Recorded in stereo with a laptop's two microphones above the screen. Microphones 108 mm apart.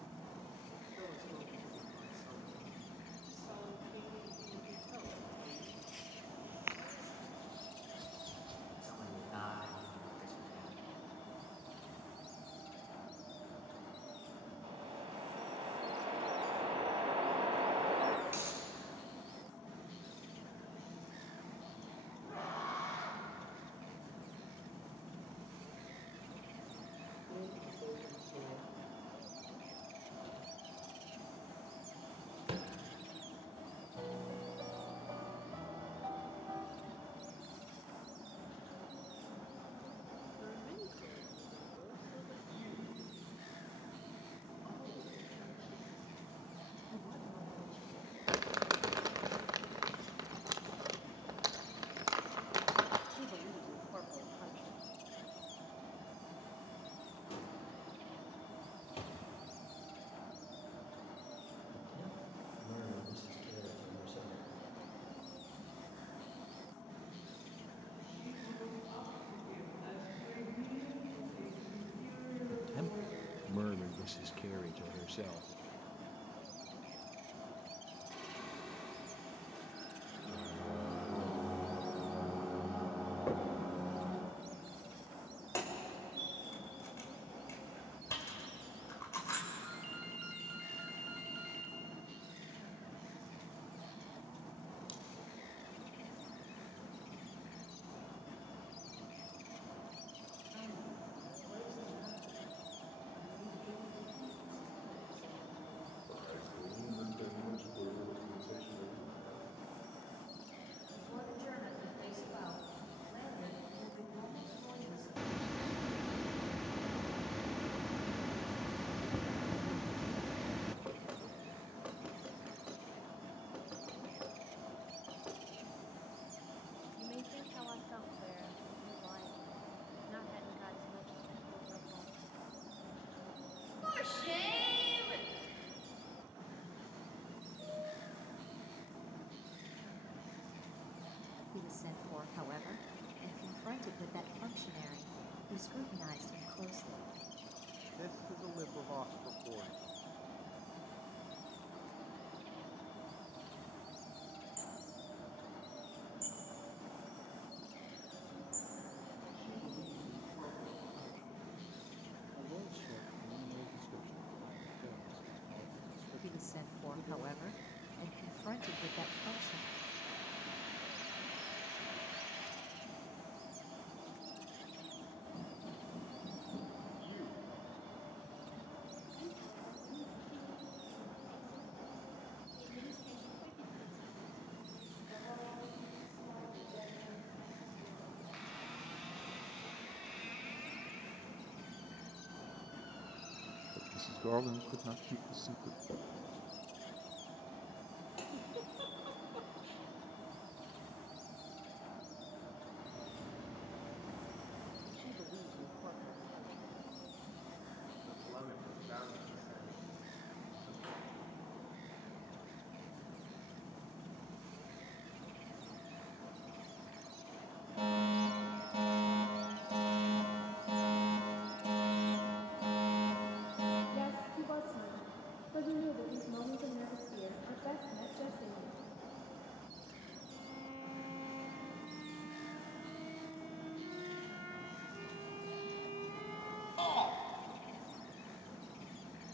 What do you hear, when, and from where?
1.0 s a man speaking: 30° right (ahead or behind), 2 m
5.0 s footsteps: 30° left (ahead or behind), 1.0 m; by 8.6 s 50° right (ahead or behind), 1.9 m
8.8 s a man speaking: 10° left (ahead or behind), 3 m
14.6 s a whoosh: 60° right (ahead or behind), 2.5 m
18.3 s a dropped coin: 20° right (ahead or behind), 3 m
22.2 s a scream: 25° left (ahead or behind), 5 m
27.3 s a drawer: 60° right (ahead or behind), 1.3 m
34.0 s a piano: 35° right (ahead or behind), 1.7 m
40.4 s a woman speaking: 15° left (ahead or behind), 0.8 m
42.4 s a man speaking: 65° left (ahead or behind), 8.5 m
44.6 s a woman speaking: 20° left (ahead or behind), 7 m
48.3 s crumpling: 35° right (ahead or behind), 0.7 m
53.1 s a woman speaking: 10° right (ahead or behind), 2 m
57.3 s a door slam: 70° left (ahead or behind), 2 m
61.7 s a man speaking: 80° left, 3 m
68.1 s a woman speaking: 70° left (ahead or behind), 9.5 m
72.5 s a man speaking: centre (ahead or behind), 0.7 m
78.1 s singing: 5° left (ahead or behind), 1.6 m
83.3 s a crack: 25° left (ahead or behind), 3 m
89.6 s a ringtone: 5° right (ahead or behind), 3.5 m
94.9 s scissors: 55° left (ahead or behind), 3 m
100.5 s a woman speaking: 15° right (ahead or behind), 4.5 m
106.1 s a man speaking: 75° left (ahead or behind), 3.5 m
110.9 s a woman speaking: 35° left (ahead or behind), 6.5 m
115.2 s a hiss: centre (ahead or behind), 0.6 m
120.8 s knocking: 10° right (ahead or behind), 1.5 m
127.0 s a woman speaking: 5° right (ahead or behind), 0.6 m
133.8 s a shout: centre (ahead or behind), 6 m
137.6 s a piano: 35° left (ahead or behind), 8 m
141.5 s a woman speaking: 25° right (ahead or behind), 1.0 m
148.0 s a man speaking: 25° right (ahead or behind), 0.5 m
154.6 s hammering: 70° right (ahead or behind), 3.5 m
159.3 s a woman speaking: 45° left (ahead or behind), 7 m
162.3 s a man speaking: 60° right (ahead or behind), 1.3 m
166.2 s a woman speaking: 25° left (ahead or behind), 0.7 m
168.6 s a hiss: 15° right (ahead or behind), 6 m
175.3 s footsteps: 65° left (ahead or behind), 8 m; by 176.8 s 60° left (ahead or behind), 10 m
176.9 s a man speaking: 50° left (ahead or behind), 2 m
179.1 s a woman speaking: 75° left (ahead or behind), 2.5 m
185.1 s a woman speaking: 70° left (ahead or behind), 8 m
188.3 s a squeak: centre (ahead or behind), 4 m
193.8 s a man speaking: 40° right (ahead or behind), 0.5 m
195.9 s a crack: 65° left (ahead or behind), 3.5 m
198.3 s a giggle: 60° right (ahead or behind), 1.0 m
202.8 s a hiss: 5° right (ahead or behind), 8.5 m
204.9 s a woman speaking: 50° right (ahead or behind), 0.6 m
208.1 s a man speaking: 25° right (ahead or behind), 2.5 m
210.8 s a gunshot: 15° right (ahead or behind), 3 m
217.8 s a fire alarm: 65° right (ahead or behind), 3 m
223.9 s a woman speaking: 65° left (ahead or behind), 1.5 m
230.3 s a violin: 85° left, 9.5 m
236.8 s a shout: 60° left (ahead or behind), 1.4 m